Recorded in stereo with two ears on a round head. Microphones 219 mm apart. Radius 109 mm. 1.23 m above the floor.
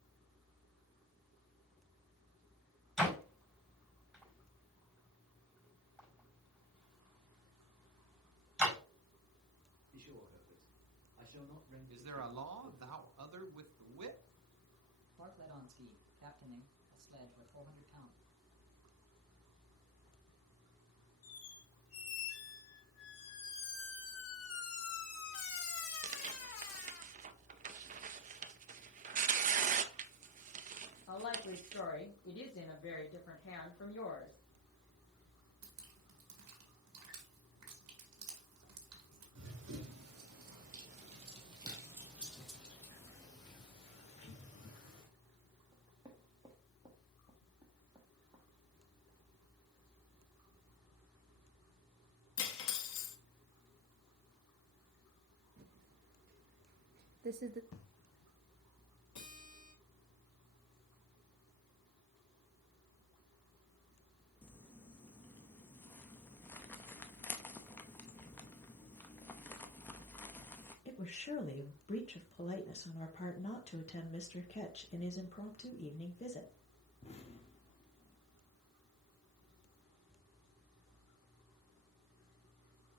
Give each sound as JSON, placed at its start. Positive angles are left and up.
{"t": 3.0, "sound": "a door slam", "side_deg": 0, "distance_m": 5.0}
{"t": 9.9, "sound": "a man speaking", "side_deg": -35, "distance_m": 3.0}
{"t": 11.9, "sound": "a man speaking", "side_deg": -75, "distance_m": 1.0}
{"t": 15.2, "sound": "a man speaking", "side_deg": -65, "distance_m": 1.1}
{"t": 21.2, "sound": "a squeak", "side_deg": 65, "distance_m": 1.7}
{"t": 26.0, "sound": "tearing paper", "side_deg": -30, "distance_m": 0.5}
{"t": 31.1, "sound": "a woman speaking", "side_deg": 60, "distance_m": 1.2}
{"t": 35.6, "sound": "dripping", "side_deg": -65, "distance_m": 2.0}
{"t": 39.4, "sound": "running footsteps", "side_deg": -55, "distance_m": 2.5}
{"t": 45.7, "sound": "knocking", "side_deg": -15, "distance_m": 1.5}
{"t": 52.4, "sound": "cutlery clinking", "side_deg": 55, "distance_m": 0.9}
{"t": 55.6, "sound": "typing on a keyboard", "side_deg": -40, "distance_m": 0.6}
{"t": 57.7, "sound": "an explosion", "side_deg": 60, "distance_m": 0.7}
{"t": 59.1, "sound": "a guitar", "side_deg": 85, "distance_m": 3.0}
{"t": 64.4, "sound": "crumpling", "side_deg": 10, "distance_m": 0.7}
{"t": 70.8, "sound": "a woman speaking", "side_deg": 30, "distance_m": 0.9}
{"t": 77.0, "sound": "an explosion", "side_deg": 25, "distance_m": 0.8}